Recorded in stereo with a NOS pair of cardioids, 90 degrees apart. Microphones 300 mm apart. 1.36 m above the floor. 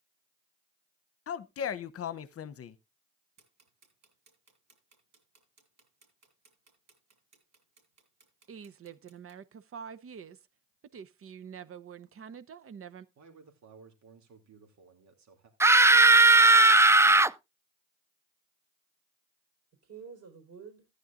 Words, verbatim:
How dare you call me flimsy? He's lived in America five years, but if you never were in Canada and never... Why were the flowers born so beautiful and yet so happy? Ah! The kings of the wood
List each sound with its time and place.
1.3 s a man speaking: 50° left, 0.9 m
3.4 s ticking: 65° right, 5 m
8.5 s a woman speaking: 50° right, 0.9 m
13.2 s a man speaking: 65° right, 3 m
15.6 s a scream: 10° right, 0.6 m
19.7 s a woman speaking: 60° right, 4 m